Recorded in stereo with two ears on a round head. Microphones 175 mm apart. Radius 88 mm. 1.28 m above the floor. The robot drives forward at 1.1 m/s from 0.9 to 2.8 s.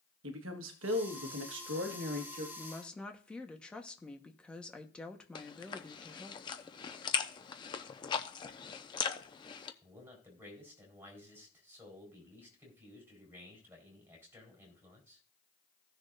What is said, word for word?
He becomes filled with an extraordinary... You must not fear to trust me, because I doubt my ability to help. Will not the bravest and wisest soul be least confused or deranged by any external influence?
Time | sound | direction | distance
0.2 | a woman speaking | 75° right (ahead or behind) | 1.4 m
2.6 | a woman speaking | 5° left (ahead or behind) | 0.9 m
5.3 | chewing | 25° left (ahead or behind) | 0.7 m
9.8 | a man speaking | 10° right (ahead or behind) | 4.5 m